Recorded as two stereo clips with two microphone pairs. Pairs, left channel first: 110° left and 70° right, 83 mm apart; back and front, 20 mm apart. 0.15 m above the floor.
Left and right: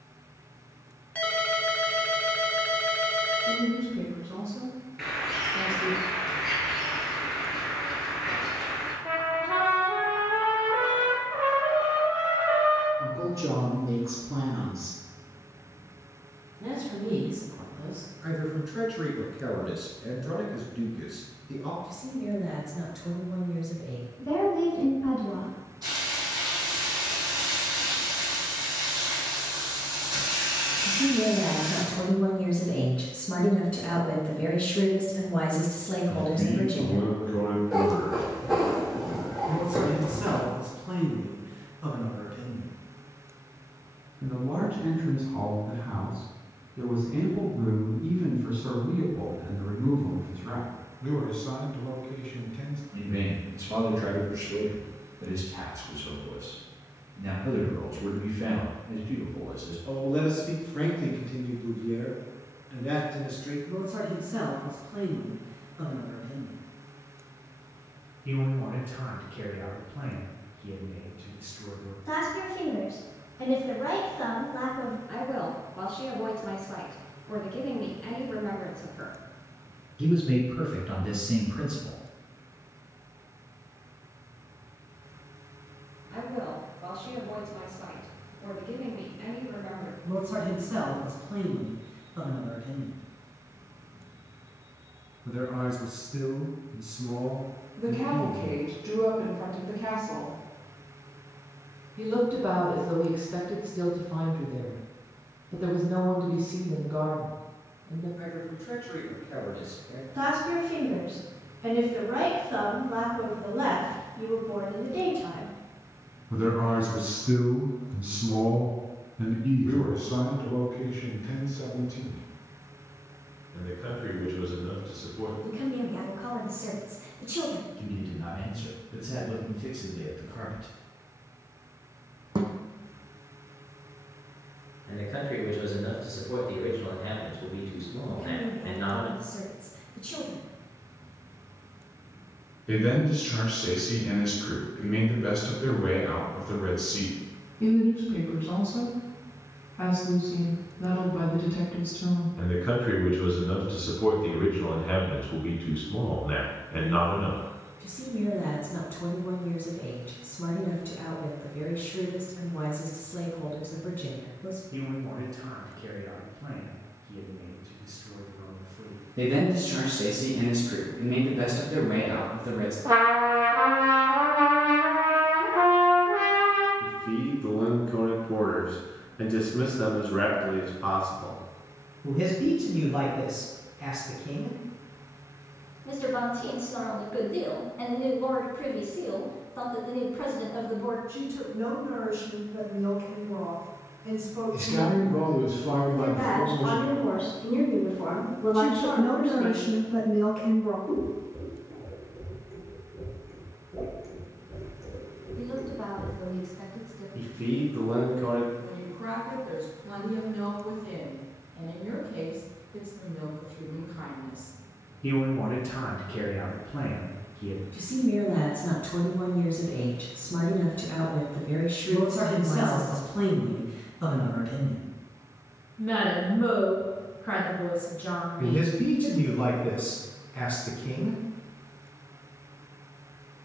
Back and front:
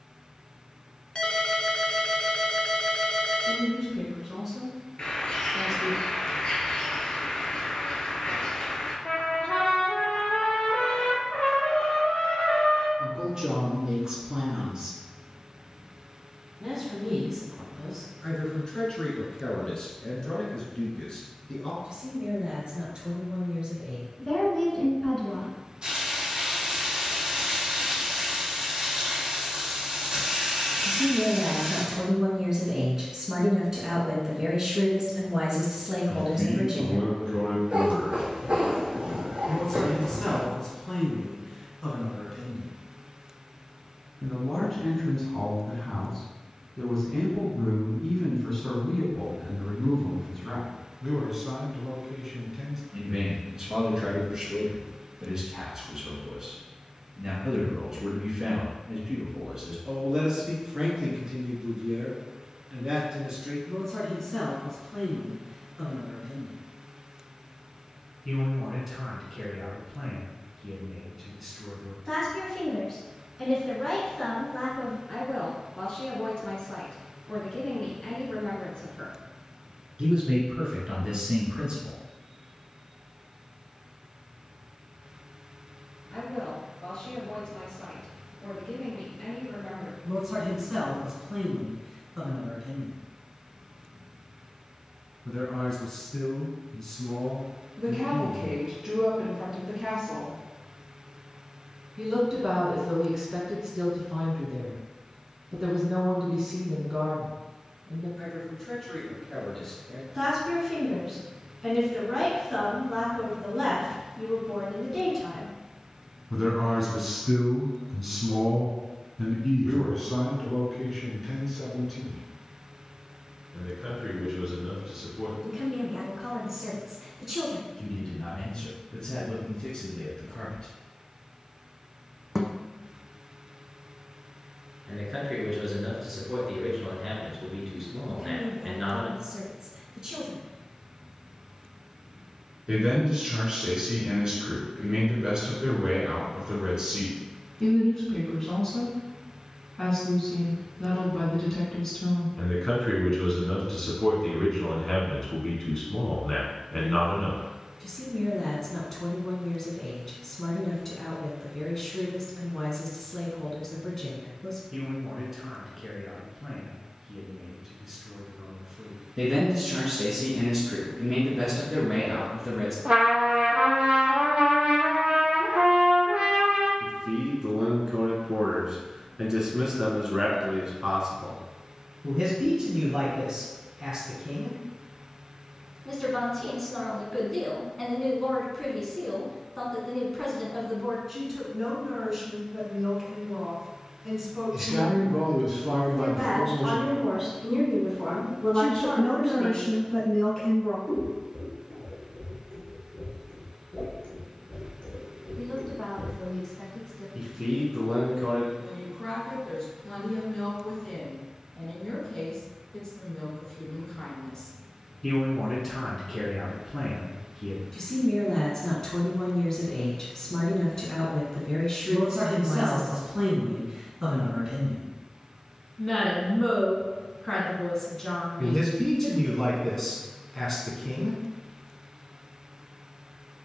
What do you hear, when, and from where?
1.1 s a ringtone: 175° left, 0.5 m
3.5 s a woman speaking: 75° right, 1.3 m
5.0 s a bird: 155° right, 1.2 m
9.1 s a trumpet: 140° right, 0.9 m
13.0 s a woman speaking: 35° right, 1.9 m
16.6 s a woman speaking: 85° right, 1.3 m
18.2 s a man speaking: 155° right, 1.4 m
21.8 s a woman speaking: 20° left, 1.8 m
24.2 s a woman speaking: 130° left, 1.4 m
25.8 s frying: 35° right, 1.7 m
30.8 s a woman speaking: 45° left, 1.7 m
36.1 s a man speaking: 175° left, 1.9 m
37.7 s a cat meowing: 20° left, 1.2 m
39.5 s a man speaking: 135° right, 1.6 m
44.2 s a man speaking: 105° right, 1.6 m
51.0 s a man speaking: 60° left, 1.0 m
52.9 s a man speaking: 45° right, 1.8 m
59.9 s a man speaking: 40° left, 1.7 m
63.7 s a man speaking: 125° right, 1.3 m
68.2 s a man speaking: 75° right, 1.7 m
72.0 s a woman speaking: 120° left, 1.5 m
75.1 s a woman speaking: 175° right, 1.9 m
80.0 s a man speaking: 10° left, 1.6 m
86.1 s a woman speaking: 160° right, 1.9 m
90.0 s a man speaking: 40° right, 1.5 m
95.2 s a man speaking: 145° right, 1.1 m
97.8 s a woman speaking: 45° right, 1.9 m
102.0 s a woman speaking: 15° right, 1.3 m
108.2 s a man speaking: 125° left, 1.8 m
110.1 s a woman speaking: 90° right, 1.1 m
116.3 s a man speaking: 100° right, 1.0 m
119.6 s a man speaking: 100° left, 1.7 m
123.5 s a man speaking: 25° left, 1.4 m
125.4 s a woman speaking: 55° right, 1.4 m
127.8 s a man speaking: 145° right, 1.5 m
132.3 s a thud: 80° right, 0.7 m
134.9 s a man speaking: 85° left, 1.7 m
138.1 s a woman speaking: 40° left, 1.4 m
142.7 s a man speaking: 30° left, 2.0 m
147.6 s a woman speaking: 135° left, 1.5 m
152.4 s a man speaking: 145° left, 1.0 m
157.8 s a woman speaking: 125° left, 1.1 m
164.7 s a man speaking: 65° right, 1.5 m
169.2 s a man speaking: 85° right, 1.4 m
172.8 s a trumpet: 15° right, 1.1 m
176.8 s a man speaking: 40° left, 1.3 m
182.0 s a man speaking: 20° left, 1.4 m
185.8 s a woman speaking: 100° left, 1.1 m
191.1 s a woman speaking: 65° right, 1.4 m
194.5 s a man speaking: 60° right, 2.0 m
195.9 s a woman speaking: 75° left, 1.3 m
198.5 s a woman speaking: 160° right, 1.2 m
200.9 s scissors: 155° right, 1.5 m
205.4 s a woman speaking: 175° right, 1.0 m
207.2 s a man speaking: 30° right, 1.5 m
208.6 s a woman speaking: 130° right, 1.7 m
215.0 s a man speaking: 95° left, 1.4 m
217.7 s a woman speaking: 150° left, 1.2 m
221.9 s a man speaking: 25° left, 1.5 m
225.8 s a woman speaking: 140° left, 1.2 m
228.4 s a man speaking: 135° left, 1.2 m